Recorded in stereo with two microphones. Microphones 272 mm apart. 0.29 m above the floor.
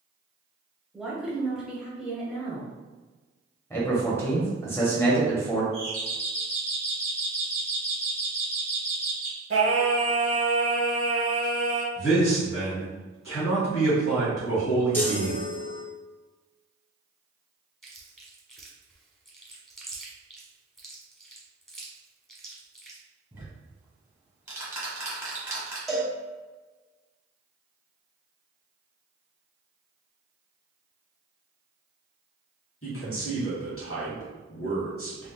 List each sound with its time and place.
0.9 s a woman speaking: 5° right (ahead or behind), 1.1 m
3.7 s a man speaking: 10° left (ahead or behind), 0.9 m
5.7 s a doorbell: 35° right (ahead or behind), 1.9 m
9.5 s singing: 55° right (ahead or behind), 0.5 m
12.0 s a man speaking: 45° left (ahead or behind), 1.7 m
14.9 s a chime: 60° left (ahead or behind), 0.7 m
17.8 s chewing: centre (ahead or behind), 0.9 m
23.3 s ticking: 10° right (ahead or behind), 1.3 m
25.9 s a cowbell: centre (ahead or behind), 1.0 m
32.8 s a man speaking: 50° left (ahead or behind), 1.9 m